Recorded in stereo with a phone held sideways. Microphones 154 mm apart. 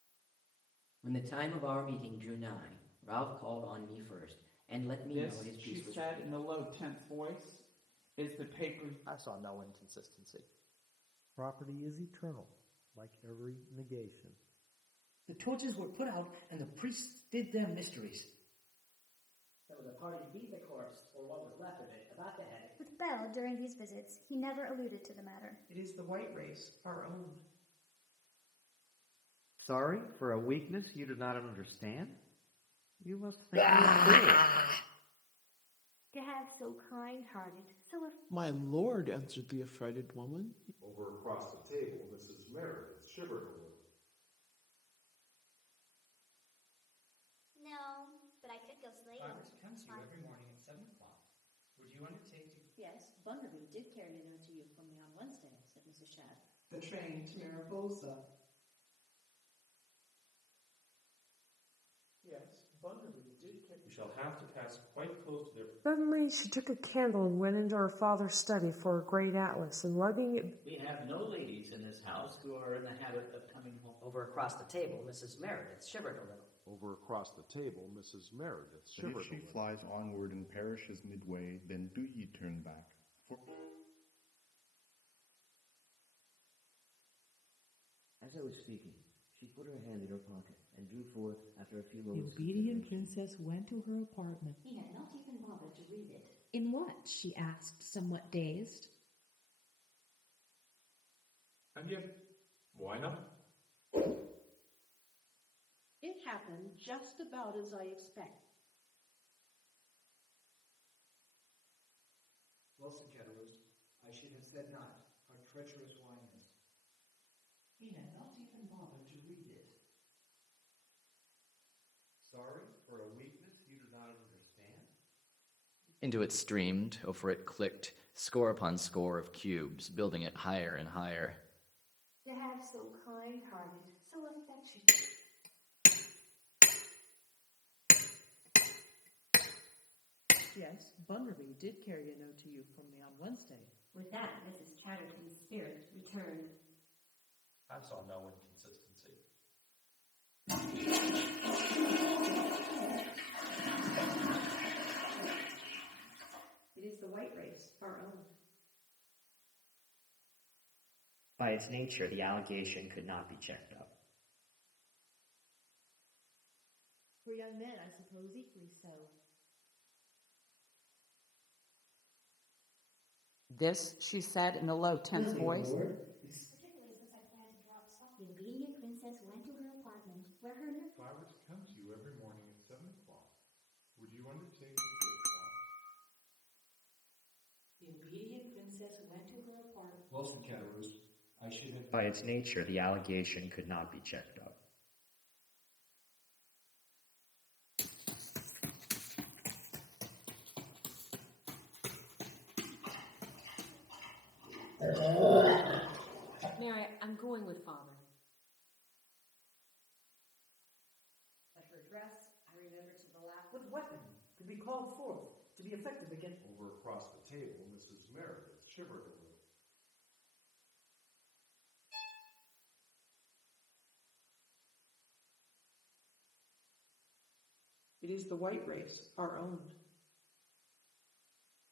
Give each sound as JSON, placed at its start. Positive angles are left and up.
{"t": 1.0, "sound": "a man speaking", "side_deg": 5, "distance_m": 2.5}
{"t": 5.0, "sound": "a woman speaking", "side_deg": -30, "distance_m": 1.6}
{"t": 9.1, "sound": "a man speaking", "side_deg": -25, "distance_m": 0.8}
{"t": 11.4, "sound": "a man speaking", "side_deg": -15, "distance_m": 0.6}
{"t": 15.3, "sound": "a man speaking", "side_deg": -65, "distance_m": 1.6}
{"t": 19.7, "sound": "a man speaking", "side_deg": -40, "distance_m": 4.5}
{"t": 22.8, "sound": "a woman speaking", "side_deg": 20, "distance_m": 1.6}
{"t": 25.7, "sound": "a woman speaking", "side_deg": -75, "distance_m": 5.0}
{"t": 29.6, "sound": "a man speaking", "side_deg": 10, "distance_m": 0.8}
{"t": 33.5, "sound": "a scream", "side_deg": 70, "distance_m": 0.7}
{"t": 36.1, "sound": "a woman speaking", "side_deg": 10, "distance_m": 1.4}
{"t": 38.3, "sound": "a woman speaking", "side_deg": -5, "distance_m": 0.7}
{"t": 40.8, "sound": "a man speaking", "side_deg": -50, "distance_m": 4.5}
{"t": 47.5, "sound": "a woman speaking", "side_deg": -5, "distance_m": 4.0}
{"t": 49.1, "sound": "a man speaking", "side_deg": -70, "distance_m": 5.0}
{"t": 52.8, "sound": "a woman speaking", "side_deg": -50, "distance_m": 3.0}
{"t": 56.7, "sound": "a woman speaking", "side_deg": -85, "distance_m": 8.0}
{"t": 62.2, "sound": "a woman speaking", "side_deg": -20, "distance_m": 6.5}
{"t": 63.9, "sound": "a man speaking", "side_deg": -80, "distance_m": 5.0}
{"t": 65.8, "sound": "a woman speaking", "side_deg": -20, "distance_m": 0.6}
{"t": 70.6, "sound": "a man speaking", "side_deg": -50, "distance_m": 5.5}
{"t": 74.0, "sound": "a man speaking", "side_deg": 0, "distance_m": 3.5}
{"t": 76.7, "sound": "a man speaking", "side_deg": -30, "distance_m": 0.6}
{"t": 79.0, "sound": "a man speaking", "side_deg": 60, "distance_m": 0.9}
{"t": 83.5, "sound": "a piano", "side_deg": -65, "distance_m": 7.5}
{"t": 88.2, "sound": "a man speaking", "side_deg": -40, "distance_m": 1.3}
{"t": 92.1, "sound": "a woman speaking", "side_deg": 55, "distance_m": 0.6}
{"t": 94.6, "sound": "a woman speaking", "side_deg": -70, "distance_m": 3.0}
{"t": 96.5, "sound": "a woman speaking", "side_deg": 70, "distance_m": 0.6}
{"t": 101.8, "sound": "a man speaking", "side_deg": -15, "distance_m": 5.0}
{"t": 103.9, "sound": "a whoosh", "side_deg": -65, "distance_m": 6.5}
{"t": 106.0, "sound": "a woman speaking", "side_deg": -5, "distance_m": 2.5}
{"t": 112.8, "sound": "a man speaking", "side_deg": -55, "distance_m": 9.0}
{"t": 117.8, "sound": "a woman speaking", "side_deg": -80, "distance_m": 8.0}
{"t": 122.2, "sound": "a man speaking", "side_deg": -75, "distance_m": 5.0}
{"t": 126.0, "sound": "a man speaking", "side_deg": 5, "distance_m": 0.6}
{"t": 132.2, "sound": "a woman speaking", "side_deg": -25, "distance_m": 5.0}
{"t": 134.9, "sound": "hammering", "side_deg": 60, "distance_m": 0.9}
{"t": 140.6, "sound": "a woman speaking", "side_deg": 70, "distance_m": 1.2}
{"t": 143.9, "sound": "a woman speaking", "side_deg": -45, "distance_m": 7.0}
{"t": 147.7, "sound": "a man speaking", "side_deg": -10, "distance_m": 7.0}
{"t": 150.5, "sound": "a toilet flushing", "side_deg": -80, "distance_m": 6.5}
{"t": 156.8, "sound": "a woman speaking", "side_deg": -75, "distance_m": 2.5}
{"t": 161.4, "sound": "a man speaking", "side_deg": -60, "distance_m": 1.5}
{"t": 167.3, "sound": "a woman speaking", "side_deg": -55, "distance_m": 1.4}
{"t": 173.5, "sound": "a woman speaking", "side_deg": 25, "distance_m": 0.6}
{"t": 175.1, "sound": "a man speaking", "side_deg": -65, "distance_m": 9.0}
{"t": 176.5, "sound": "a woman speaking", "side_deg": -55, "distance_m": 8.5}
{"t": 178.2, "sound": "a woman speaking", "side_deg": -15, "distance_m": 7.0}
{"t": 180.9, "sound": "a man speaking", "side_deg": -50, "distance_m": 3.5}
{"t": 184.8, "sound": "a clink", "side_deg": -15, "distance_m": 0.6}
{"t": 187.8, "sound": "a woman speaking", "side_deg": -60, "distance_m": 9.5}
{"t": 190.1, "sound": "a man speaking", "side_deg": -55, "distance_m": 7.5}
{"t": 191.9, "sound": "a man speaking", "side_deg": 75, "distance_m": 1.2}
{"t": 197.8, "sound": "running footsteps", "side_deg": 35, "distance_m": 1.2}
{"t": 202.8, "sound": "chewing", "side_deg": -40, "distance_m": 4.5}
{"t": 206.6, "sound": "a woman speaking", "side_deg": 30, "distance_m": 1.4}
{"t": 211.6, "sound": "a woman speaking", "side_deg": -85, "distance_m": 9.5}
{"t": 213.5, "sound": "a man speaking", "side_deg": -40, "distance_m": 3.5}
{"t": 216.4, "sound": "a man speaking", "side_deg": -70, "distance_m": 5.0}
{"t": 221.9, "sound": "a violin", "side_deg": -65, "distance_m": 3.5}
{"t": 228.0, "sound": "a woman speaking", "side_deg": 35, "distance_m": 2.0}